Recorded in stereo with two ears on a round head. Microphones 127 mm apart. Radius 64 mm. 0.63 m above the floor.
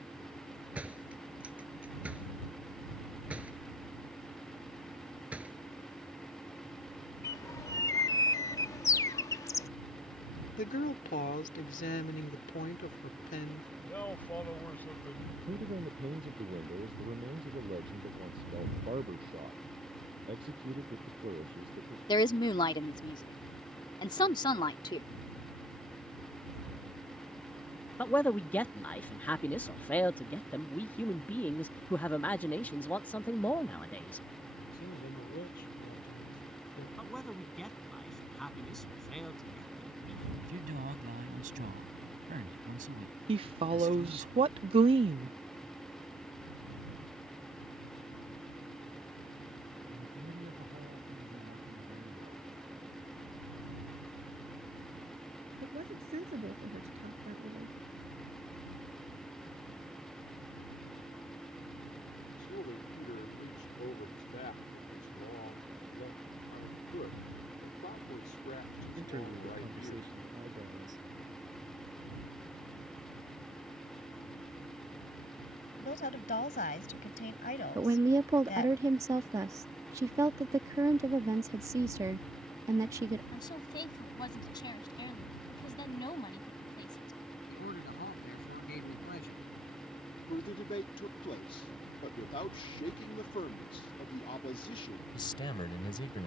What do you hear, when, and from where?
0.8 s a door slam: 10° right (ahead or behind)
7.2 s a bird: 25° left (ahead or behind)
10.6 s a woman speaking: 60° left (ahead or behind)
13.8 s a man speaking: 10° left (ahead or behind)
15.4 s a man speaking: 35° right (ahead or behind)
22.1 s a woman speaking: 30° left (ahead or behind)
28.0 s a man speaking: 10° left (ahead or behind)
34.7 s a man speaking: 65° left (ahead or behind)
37.0 s a man speaking: 5° left (ahead or behind)
40.4 s a man speaking: 60° right (ahead or behind)
43.3 s a woman speaking: 40° right (ahead or behind)
49.9 s a man speaking: 50° right (ahead or behind)
55.6 s a woman speaking: 45° right (ahead or behind)
62.4 s a man speaking: 50° left (ahead or behind)
69.0 s a man speaking: 25° right (ahead or behind)
75.8 s a woman speaking: 60° left (ahead or behind)
77.8 s a woman speaking: 20° right (ahead or behind)
83.3 s a woman speaking: 30° left (ahead or behind)
87.5 s a man speaking: 75° left (ahead or behind)
90.3 s a man speaking: 35° left (ahead or behind)
95.1 s a man speaking: 35° left (ahead or behind)